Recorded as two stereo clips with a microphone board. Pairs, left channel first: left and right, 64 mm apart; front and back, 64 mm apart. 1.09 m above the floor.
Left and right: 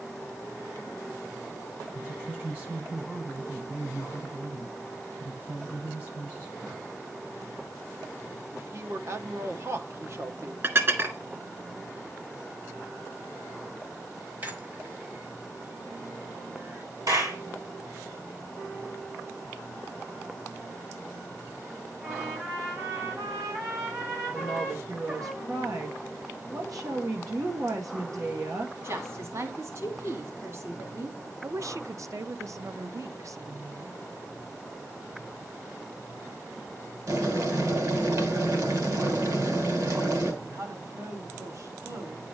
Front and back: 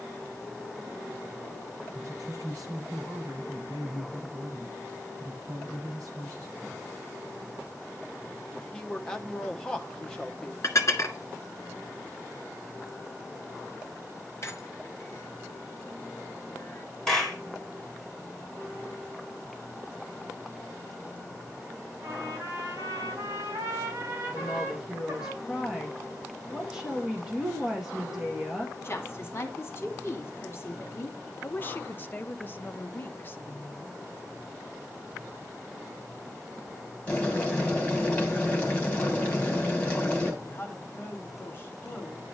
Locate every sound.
1.9 s a woman speaking: 150° right, 7.5 m
8.5 s a man speaking: 75° right, 1.0 m
10.6 s dishes clattering: 40° right, 1.8 m
14.4 s a squeak: 35° right, 1.4 m
17.1 s a clap: 80° right, 3.5 m
22.0 s a trumpet: 140° right, 7 m
24.3 s a woman speaking: 100° right, 1.6 m
28.8 s a woman speaking: 50° right, 2.0 m
31.4 s a woman speaking: 55° right, 0.6 m
37.1 s boiling: 70° right, 3 m
40.4 s a woman speaking: 55° right, 2.5 m